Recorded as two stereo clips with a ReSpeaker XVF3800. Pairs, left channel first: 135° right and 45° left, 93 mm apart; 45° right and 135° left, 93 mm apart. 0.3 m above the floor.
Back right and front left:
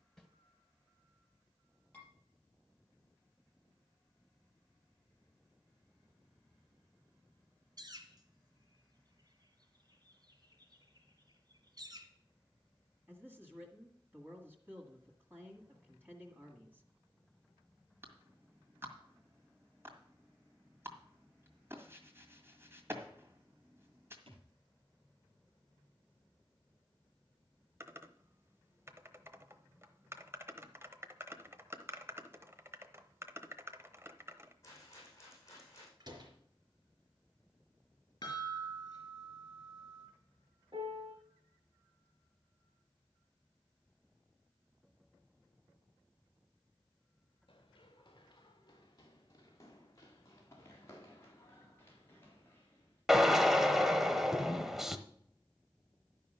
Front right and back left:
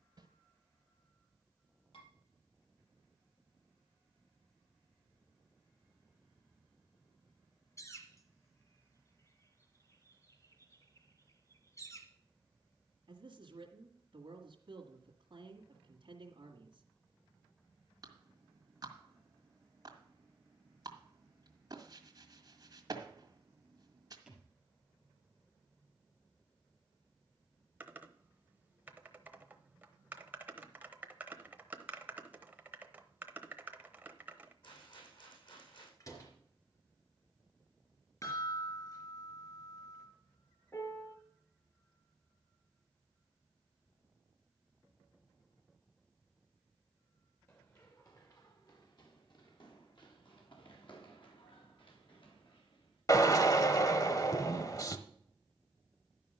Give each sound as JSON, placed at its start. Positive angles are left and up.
{"t": 0.2, "sound": "a whoosh", "azimuth_deg": 140, "distance_m": 1.9}
{"t": 1.9, "sound": "dishes clattering", "azimuth_deg": -65, "distance_m": 5.0}
{"t": 7.8, "sound": "a bird", "azimuth_deg": 5, "distance_m": 1.5}
{"t": 13.1, "sound": "a man speaking", "azimuth_deg": 110, "distance_m": 1.8}
{"t": 18.0, "sound": "a clap", "azimuth_deg": 105, "distance_m": 1.7}
{"t": 24.3, "sound": "a thud", "azimuth_deg": 50, "distance_m": 3.0}
{"t": 27.8, "sound": "typing on a keyboard", "azimuth_deg": 80, "distance_m": 0.9}
{"t": 34.6, "sound": "a rattle", "azimuth_deg": -80, "distance_m": 5.0}
{"t": 36.0, "sound": "a door slam", "azimuth_deg": 5, "distance_m": 4.0}
{"t": 38.2, "sound": "a chime", "azimuth_deg": -95, "distance_m": 4.0}
{"t": 40.7, "sound": "a piano", "azimuth_deg": 20, "distance_m": 2.5}
{"t": 47.5, "sound": "running footsteps", "azimuth_deg": -105, "distance_m": 1.8}
{"t": 53.1, "sound": "a drill", "azimuth_deg": -40, "distance_m": 0.9}